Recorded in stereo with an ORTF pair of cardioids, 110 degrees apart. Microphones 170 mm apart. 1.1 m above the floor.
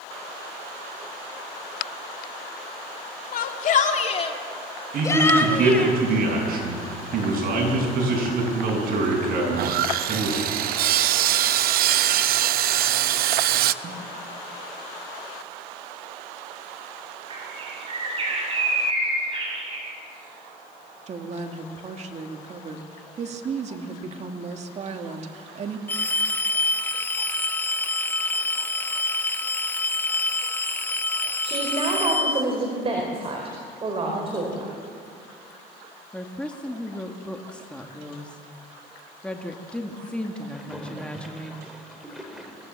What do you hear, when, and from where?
3.3 s a shout: 60° left, 2.5 m; by 5.9 s 5° left, 4.5 m
4.9 s a man speaking: 60° right, 8.5 m
9.5 s sawing: 65° right, 0.7 m
13.8 s a snare drum: 40° right, 8.5 m
17.3 s a bird: 35° right, 8 m
21.1 s a woman speaking: 40° right, 2.5 m
25.9 s a phone ringing: 10° left, 1.0 m
31.4 s a woman speaking: 35° right, 5 m
36.1 s a woman speaking: 5° left, 1.9 m
40.5 s a splash: straight ahead, 3.5 m